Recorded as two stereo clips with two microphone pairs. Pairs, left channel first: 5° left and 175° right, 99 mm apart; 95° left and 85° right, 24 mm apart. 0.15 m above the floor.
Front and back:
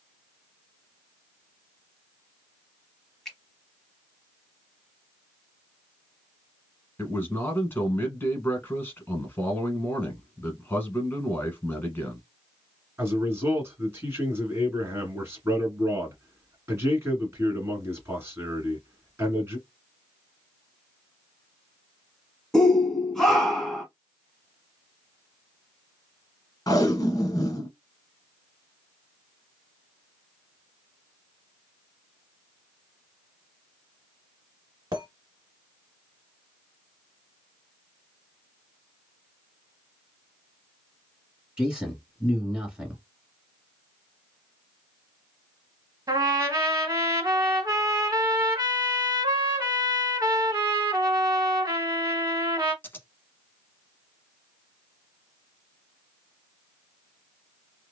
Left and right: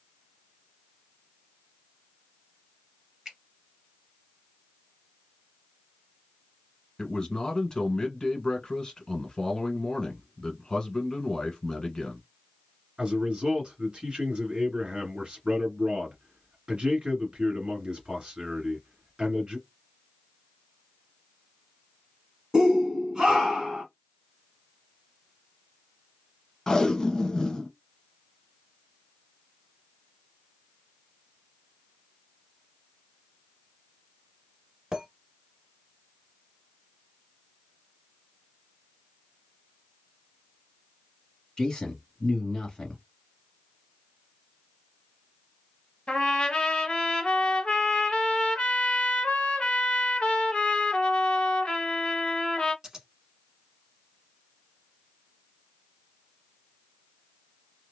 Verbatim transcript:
It was not until midday breakfast on the following morning that husband and wife met again. As a result, the teachings of Abraham were spread abroad. A Jacob appeared among his posterity, and a J- Jason knew nothing.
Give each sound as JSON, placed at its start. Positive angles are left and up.
{"t": 3.2, "sound": "a finger snap", "azimuth_deg": -70, "distance_m": 1.3}
{"t": 7.0, "sound": "a man speaking", "azimuth_deg": 55, "distance_m": 1.2}
{"t": 13.0, "sound": "a man speaking", "azimuth_deg": -125, "distance_m": 1.6}
{"t": 22.5, "sound": "a shout", "azimuth_deg": -75, "distance_m": 1.3}
{"t": 26.7, "sound": "tape being pulled", "azimuth_deg": 40, "distance_m": 1.3}
{"t": 34.9, "sound": "a clink", "azimuth_deg": -150, "distance_m": 1.4}
{"t": 41.6, "sound": "a man speaking", "azimuth_deg": 125, "distance_m": 1.2}
{"t": 46.1, "sound": "a trumpet", "azimuth_deg": 135, "distance_m": 1.1}
{"t": 52.8, "sound": "scissors", "azimuth_deg": -35, "distance_m": 0.7}